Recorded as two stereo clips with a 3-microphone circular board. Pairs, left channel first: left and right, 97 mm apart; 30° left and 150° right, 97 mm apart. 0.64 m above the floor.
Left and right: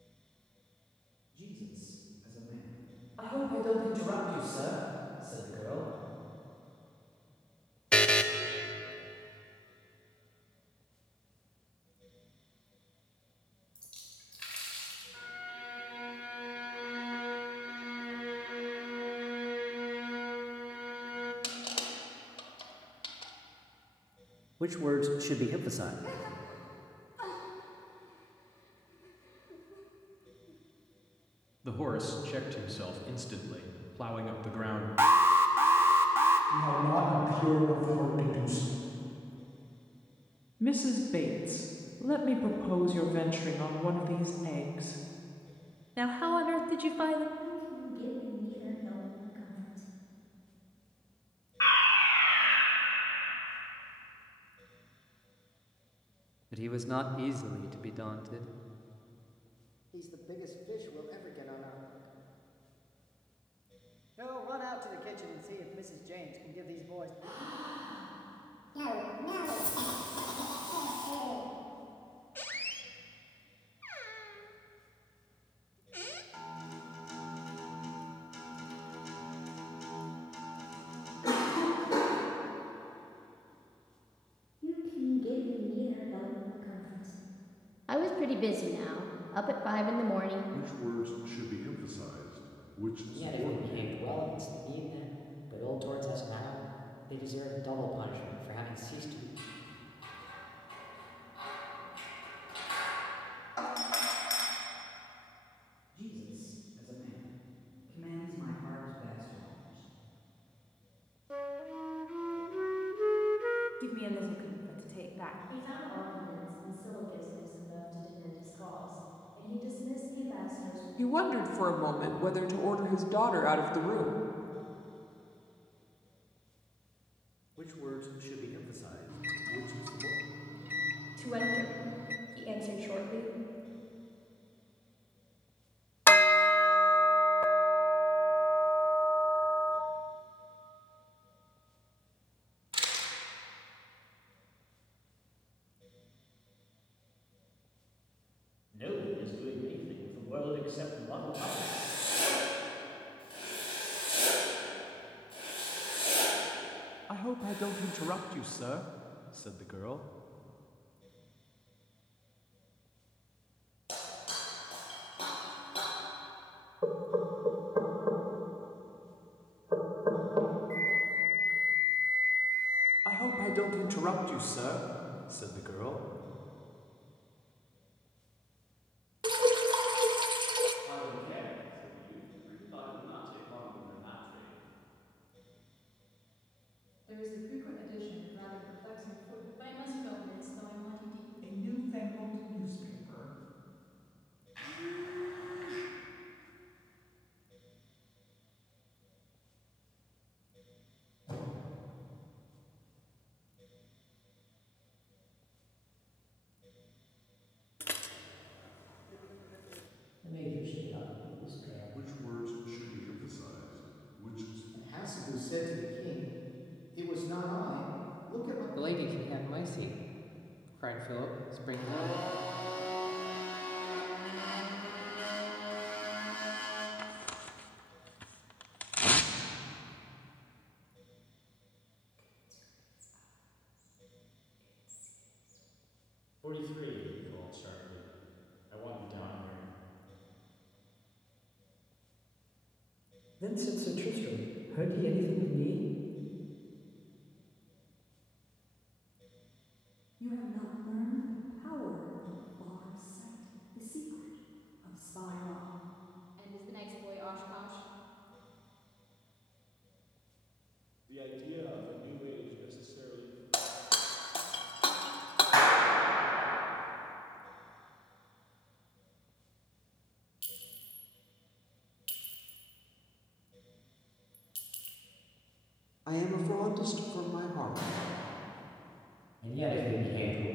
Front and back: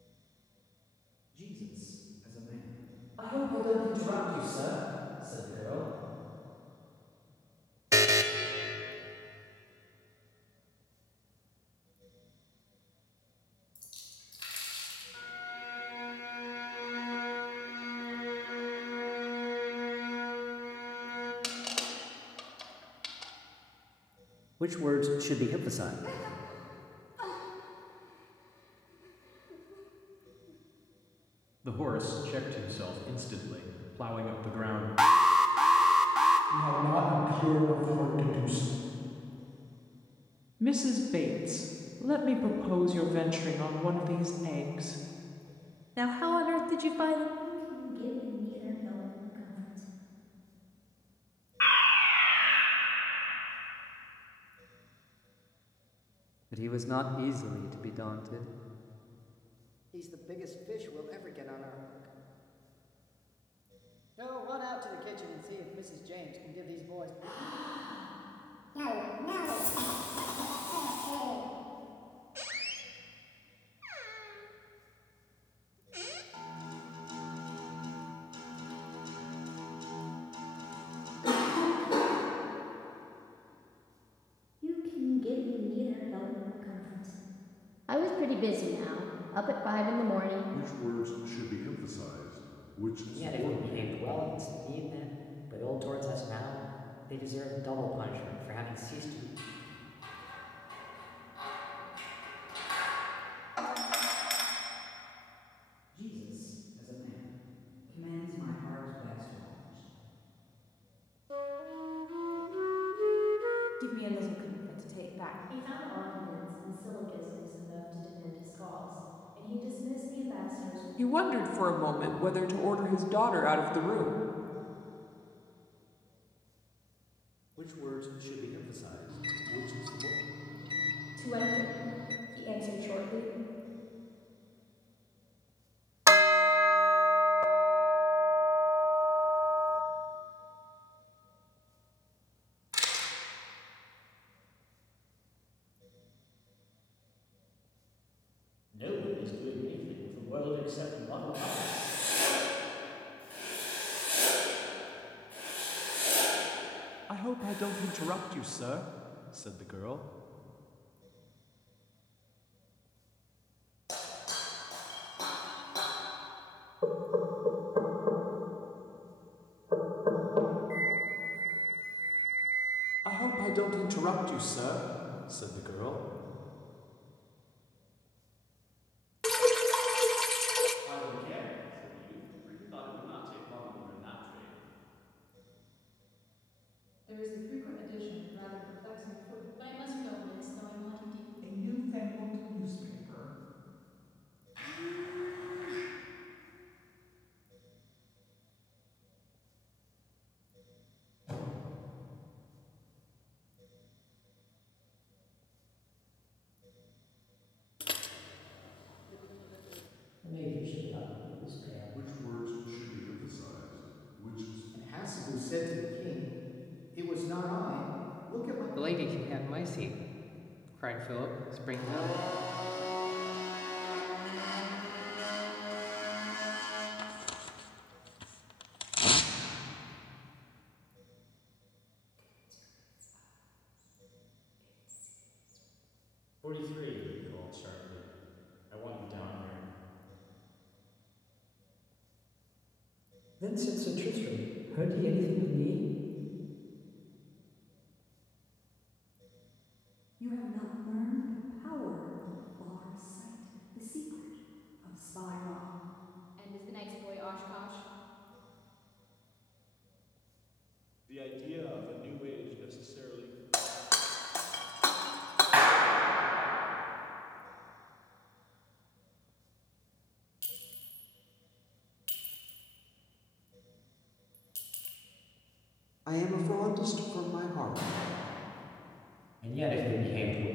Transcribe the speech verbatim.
Jesus as a man. I hope I don't interrupt you, sir, said the girl. Which words should be emphasized? The horse checked himself instantly, plowing up the ground. You have not appeared before to do so. Missus Bates, let me propose your venturing on one of these eggs. Now, how on earth did you find them? But he was not easily to be daunted. He's the biggest fish we'll ever get on our hook. No, run out to the kitchen and see if Missus James can give these boys... No, no! You can give me neither help nor comfort. I was pretty busy now. Up at five in the morning. Which words should be emphasized? Which yeah, they would behave well and speed then, but ill towards us now, they deserve double punishment for having ceased to. Jesus, as a man, commands my heart by songs. Give me a little comfort to take back. He found arguments and syllogisms enough to deny his cause. He dismissed the ambassadors. He wondered for a moment whether to order his daughter out of the room. Which words should be emphasized? Which is the book? To enter, he answered shortly. Except one house. I hope I don't interrupt you, sir, said the girl. I hope I don't interrupt you, sir, said the girl. Which words should be emphasized? Which is... Hasibu said to the king, "It was not I. Look at my..." The lady can have my seat, cried Philip, springing up. Forty-three, he called sharply. I want him down here. Then said Sir Tristram, "Heard ye anything of me?" You have not learned the power of far sight, the secret of spy rock. And is the nice boy Oshkosh? The idea of a new age necessarily... I am a fraudist from my heart. And yet if they became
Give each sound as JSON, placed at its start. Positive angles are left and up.
{"t": 1.3, "sound": "a man speaking", "azimuth_deg": -55, "distance_m": 1.8}
{"t": 3.2, "sound": "a man speaking", "azimuth_deg": 180, "distance_m": 3.0}
{"t": 7.9, "sound": "a buzzer", "azimuth_deg": 165, "distance_m": 0.6}
{"t": 13.8, "sound": "a splash", "azimuth_deg": 10, "distance_m": 2.5}
{"t": 15.1, "sound": "a violin", "azimuth_deg": -15, "distance_m": 0.9}
{"t": 21.4, "sound": "crushing", "azimuth_deg": 115, "distance_m": 0.9}
{"t": 24.6, "sound": "a man speaking", "azimuth_deg": -120, "distance_m": 0.7}
{"t": 26.0, "sound": "a gasp", "azimuth_deg": 60, "distance_m": 1.3}
{"t": 31.6, "sound": "a man speaking", "azimuth_deg": 180, "distance_m": 1.2}
{"t": 35.0, "sound": "an alarm", "azimuth_deg": -75, "distance_m": 0.7}
{"t": 36.5, "sound": "a man speaking", "azimuth_deg": 140, "distance_m": 4.0}
{"t": 40.6, "sound": "a woman speaking", "azimuth_deg": 140, "distance_m": 0.9}
{"t": 46.0, "sound": "a woman speaking", "azimuth_deg": -140, "distance_m": 0.8}
{"t": 47.4, "sound": "a woman speaking", "azimuth_deg": 150, "distance_m": 4.5}
{"t": 51.6, "sound": "a fire alarm", "azimuth_deg": 70, "distance_m": 2.5}
{"t": 56.5, "sound": "a man speaking", "azimuth_deg": -5, "distance_m": 0.7}
{"t": 59.9, "sound": "a man speaking", "azimuth_deg": 125, "distance_m": 1.3}
{"t": 64.2, "sound": "a man speaking", "azimuth_deg": -145, "distance_m": 1.1}
{"t": 67.2, "sound": "a gasp", "azimuth_deg": -30, "distance_m": 2.5}
{"t": 68.8, "sound": "a cough", "azimuth_deg": 85, "distance_m": 1.9}
{"t": 72.3, "sound": "a squeak", "azimuth_deg": 155, "distance_m": 0.5}
{"t": 76.3, "sound": "a guitar", "azimuth_deg": 180, "distance_m": 3.0}
{"t": 81.2, "sound": "a cough", "azimuth_deg": 50, "distance_m": 2.5}
{"t": 84.6, "sound": "a woman speaking", "azimuth_deg": 120, "distance_m": 1.6}
{"t": 87.9, "sound": "a woman speaking", "azimuth_deg": -175, "distance_m": 0.7}
{"t": 90.5, "sound": "a man speaking", "azimuth_deg": -20, "distance_m": 1.2}
{"t": 93.1, "sound": "a man speaking", "azimuth_deg": 90, "distance_m": 1.7}
{"t": 99.4, "sound": "scissors", "azimuth_deg": 70, "distance_m": 5.0}
{"t": 103.6, "sound": "a doorbell", "azimuth_deg": 120, "distance_m": 2.0}
{"t": 105.9, "sound": "a man speaking", "azimuth_deg": 20, "distance_m": 3.0}
{"t": 111.3, "sound": "a flute", "azimuth_deg": -170, "distance_m": 0.6}
{"t": 113.8, "sound": "a woman speaking", "azimuth_deg": 30, "distance_m": 1.1}
{"t": 115.5, "sound": "a woman speaking", "azimuth_deg": 135, "distance_m": 3.5}
{"t": 121.0, "sound": "a woman speaking", "azimuth_deg": 75, "distance_m": 0.8}
{"t": 127.6, "sound": "a man speaking", "azimuth_deg": 30, "distance_m": 1.5}
{"t": 129.1, "sound": "a microwave", "azimuth_deg": -155, "distance_m": 0.6}
{"t": 131.2, "sound": "a woman speaking", "azimuth_deg": -5, "distance_m": 2.5}
{"t": 136.1, "sound": "a bell", "azimuth_deg": 155, "distance_m": 0.5}
{"t": 142.7, "sound": "a camera shutter", "azimuth_deg": -100, "distance_m": 1.6}
{"t": 148.7, "sound": "a man speaking", "azimuth_deg": 15, "distance_m": 3.0}
{"t": 151.3, "sound": "writing", "azimuth_deg": 100, "distance_m": 3.5}
{"t": 157.1, "sound": "a man speaking", "azimuth_deg": 140, "distance_m": 0.5}
{"t": 163.9, "sound": "breaking glass", "azimuth_deg": 80, "distance_m": 4.0}
{"t": 166.8, "sound": "knocking", "azimuth_deg": -130, "distance_m": 1.3}
{"t": 170.7, "sound": "a flute", "azimuth_deg": 150, "distance_m": 1.8}
{"t": 173.1, "sound": "a man speaking", "azimuth_deg": 30, "distance_m": 1.3}
{"t": 179.2, "sound": "dripping", "azimuth_deg": -55, "distance_m": 0.5}
{"t": 180.8, "sound": "a man speaking", "azimuth_deg": 120, "distance_m": 4.5}
{"t": 187.1, "sound": "a woman speaking", "azimuth_deg": 50, "distance_m": 4.0}
{"t": 189.6, "sound": "a woman speaking", "azimuth_deg": 25, "distance_m": 3.5}
{"t": 191.4, "sound": "a woman speaking", "azimuth_deg": 155, "distance_m": 4.0}
{"t": 194.6, "sound": "a blender", "azimuth_deg": 5, "distance_m": 3.5}
{"t": 201.3, "sound": "a whoosh", "azimuth_deg": 125, "distance_m": 4.0}
{"t": 207.8, "sound": "dishes clattering", "azimuth_deg": 30, "distance_m": 0.5}
{"t": 210.2, "sound": "a man speaking", "azimuth_deg": 60, "distance_m": 4.0}
{"t": 211.9, "sound": "a man speaking", "azimuth_deg": 5, "distance_m": 4.5}
{"t": 214.7, "sound": "a man speaking", "azimuth_deg": 90, "distance_m": 2.0}
{"t": 218.8, "sound": "a man speaking", "azimuth_deg": 110, "distance_m": 1.1}
{"t": 221.7, "sound": "a blender", "azimuth_deg": 45, "distance_m": 1.3}
{"t": 227.0, "sound": "tearing paper", "azimuth_deg": 20, "distance_m": 0.5}
{"t": 232.2, "sound": "whispering", "azimuth_deg": 30, "distance_m": 3.5}
{"t": 236.4, "sound": "a man speaking", "azimuth_deg": 65, "distance_m": 2.5}
{"t": 243.4, "sound": "a man speaking", "azimuth_deg": 155, "distance_m": 2.5}
{"t": 250.2, "sound": "a woman speaking", "azimuth_deg": 75, "distance_m": 1.5}
{"t": 256.4, "sound": "a woman speaking", "azimuth_deg": -35, "distance_m": 1.7}
{"t": 261.1, "sound": "a man speaking", "azimuth_deg": -65, "distance_m": 1.9}
{"t": 263.5, "sound": "breaking glass", "azimuth_deg": 90, "distance_m": 0.7}
{"t": 265.5, "sound": "a clap", "azimuth_deg": 135, "distance_m": 3.5}
{"t": 270.4, "sound": "a clink", "azimuth_deg": 85, "distance_m": 1.4}
{"t": 276.1, "sound": "a woman speaking", "azimuth_deg": 65, "distance_m": 1.4}
{"t": 277.8, "sound": "a gunshot", "azimuth_deg": 50, "distance_m": 4.0}
{"t": 279.4, "sound": "a man speaking", "azimuth_deg": 125, "distance_m": 3.5}